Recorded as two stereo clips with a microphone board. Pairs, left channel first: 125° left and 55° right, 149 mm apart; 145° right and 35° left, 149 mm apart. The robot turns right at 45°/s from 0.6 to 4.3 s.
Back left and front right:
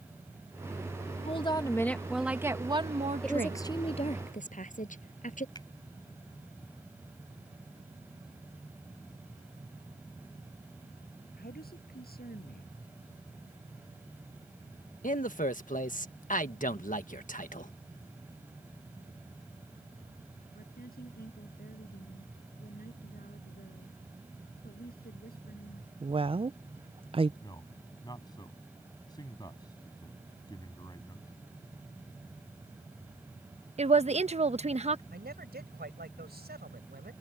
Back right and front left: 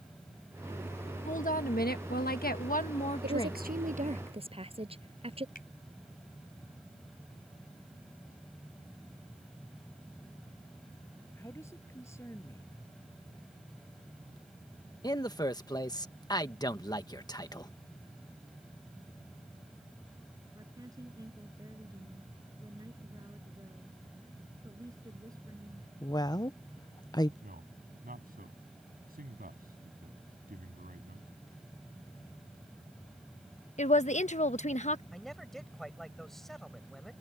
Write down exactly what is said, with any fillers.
Hold on a minute while I get one more drink. It was extremely dark, this passage, after... How does it concern you? In the first place, I don't like your title. Well, I... No, not so. Seems not. Giving the right number. It was the interval between Hawk... I never did quite like those settlement women.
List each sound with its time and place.
1.2 s a woman speaking: 175° left; by 3.6 s 80° right
3.2 s a woman speaking: 40° left; by 5.5 s 85° left
5.5 s a finger snap: 170° right
11.3 s a man speaking: 140° left
15.0 s a man speaking: 150° left
20.6 s a woman speaking: 100° left
26.0 s a woman speaking: 90° right
27.4 s a man speaking: 60° left
33.8 s a woman speaking: 105° right
35.1 s a man speaking: 55° right